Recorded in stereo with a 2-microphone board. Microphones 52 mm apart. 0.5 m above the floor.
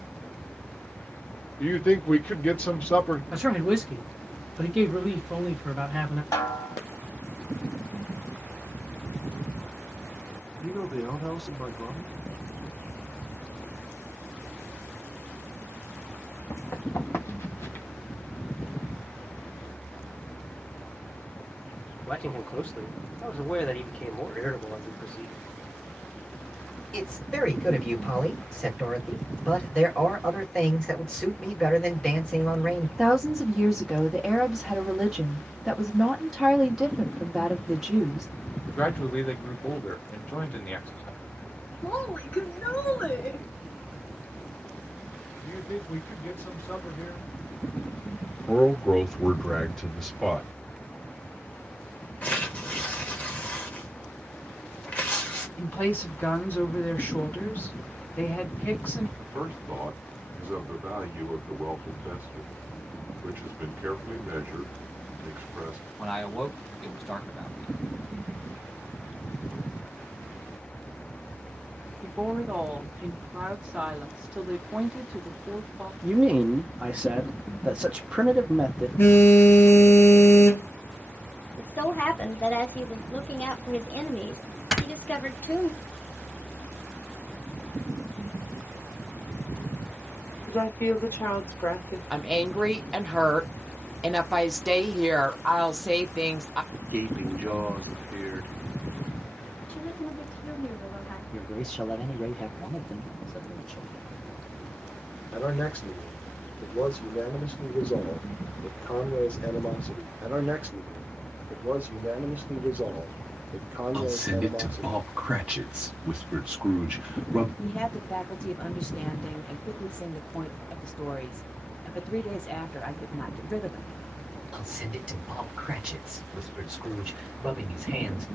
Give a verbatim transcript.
Do you think we could get some supper? I tried whiskey, but it gave relief only for about half an hour. You know the outhouse in my farm? Watching him closely, I was aware that he became more irritable as he proceeded. It's very good of you, Polly, said Dorothy, but there are other things that would suit me better than dancing on rain. Thousands of years ago, the Arabs had a religion that was not entirely different from that of the Jews. Gradually, they grew bolder and joined in the exercise. Holy cannoli! Do you think we could get some supper here? Rural growth were dragged to the spot. In place of guns over their shoulders, they had picks and... First thought is of the value of the wealth invested, which has been carefully measured and expressed. When I awoke, it was dark about me. He bore it all in proud silence till they pointed to the four clock. You mean, I said, that such primitive methods... It so happened that as he was looking out for his enemies, he discovered tombs. Did I feel the child's breath? I'm angry and hurt, and if I stay here, I'll say things. I... Gaping jaws appeared. She was never kill me, Willowhat. Your Grace shall at any rate have one of them, said Rachel. At our next meeting, it was unanimously resolved that Conway's animosity. At our next meeting, it was unanimously resolved. I'll send it to Bob Cratchit's, whispered Scrooge. Rub he had the faculty of understanding and quickly seeing the point of the stories, and for three days after I could not get rid of him. I'll send it to Bob Cratchit's, whispered Scrooge, rubbing his hands.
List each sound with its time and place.
1.6 s a man speaking: 25° left (ahead or behind), 0.8 m
3.3 s a man speaking: 10° right (ahead or behind), 1.0 m
6.3 s a snare drum: 80° left, 0.8 m
10.6 s a man speaking: 5° right (ahead or behind), 0.7 m
16.5 s running footsteps: 65° left (ahead or behind), 1.2 m; by 17.9 s 45° left (ahead or behind), 0.6 m
22.1 s a man speaking: 20° left (ahead or behind), 0.9 m
26.9 s a man speaking: 15° left (ahead or behind), 1.6 m
33.0 s a woman speaking: 5° right (ahead or behind), 1.2 m
38.8 s a man speaking: 30° left (ahead or behind), 1.1 m
41.8 s a woman speaking: 30° left (ahead or behind), 0.8 m
45.4 s a man speaking: 45° left (ahead or behind), 1.8 m
48.5 s a man speaking: 10° left (ahead or behind), 1.4 m
52.2 s tearing paper: 30° left (ahead or behind), 0.7 m
55.6 s a woman speaking: 40° left (ahead or behind), 1.8 m
59.2 s a man speaking: 40° right (ahead or behind), 1.4 m
66.0 s a man speaking: 5° left (ahead or behind), 1.1 m
72.0 s a woman speaking: 15° right (ahead or behind), 1.1 m
76.0 s a man speaking: 20° right (ahead or behind), 0.8 m
79.0 s a phone buzzing: 45° left (ahead or behind), 0.7 m
81.6 s a woman speaking: 30° left (ahead or behind), 0.8 m
84.7 s snoring: 10° left (ahead or behind), 1.4 m
90.5 s a woman speaking: 50° left (ahead or behind), 1.3 m
92.1 s a woman speaking: 10° right (ahead or behind), 0.7 m
96.7 s a man speaking: 30° right (ahead or behind), 0.8 m
99.7 s a woman speaking: 30° left (ahead or behind), 1.5 m
101.3 s a man speaking: 15° left (ahead or behind), 0.7 m
105.3 s a man speaking: 25° left (ahead or behind), 1.1 m
110.2 s a man speaking: 35° right (ahead or behind), 0.8 m
113.9 s a man speaking: 20° right (ahead or behind), 0.7 m
117.6 s a woman speaking: 20° left (ahead or behind), 0.7 m
124.5 s a man speaking: 15° right (ahead or behind), 1.6 m